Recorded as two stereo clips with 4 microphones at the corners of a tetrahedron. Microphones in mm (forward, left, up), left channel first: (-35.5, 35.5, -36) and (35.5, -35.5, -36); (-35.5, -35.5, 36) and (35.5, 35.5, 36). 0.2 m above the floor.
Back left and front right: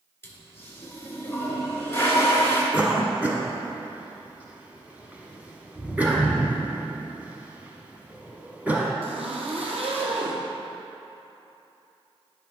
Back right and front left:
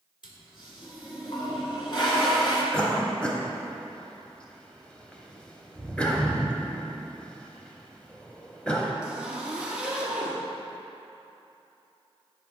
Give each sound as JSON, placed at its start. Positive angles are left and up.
{"t": 0.2, "sound": "a toilet flushing", "azimuth_deg": -165, "distance_m": 2.0}
{"t": 2.7, "sound": "a cough", "azimuth_deg": -75, "distance_m": 1.0}
{"t": 9.0, "sound": "a zipper", "azimuth_deg": -35, "distance_m": 1.7}